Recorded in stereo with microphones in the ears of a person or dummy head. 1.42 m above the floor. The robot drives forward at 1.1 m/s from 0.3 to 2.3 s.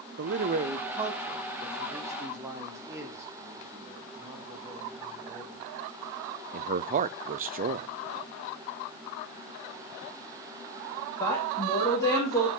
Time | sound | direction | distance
0.2 | a man speaking | 55° right (ahead or behind) | 0.7 m
6.5 | a man speaking | 40° right (ahead or behind) | 0.6 m
11.2 | a woman speaking | 15° left (ahead or behind) | 2.5 m